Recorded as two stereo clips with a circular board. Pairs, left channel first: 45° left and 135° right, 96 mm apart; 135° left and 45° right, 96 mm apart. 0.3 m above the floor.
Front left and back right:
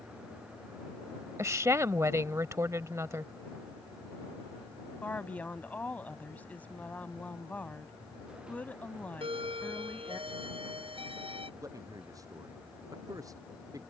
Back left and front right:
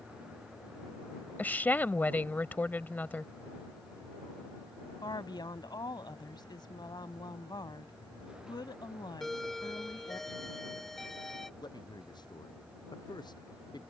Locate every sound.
1.4 s a woman speaking: 165° right
5.0 s a woman speaking: 115° left
9.2 s a doorbell: 140° right
11.6 s a man speaking: 175° left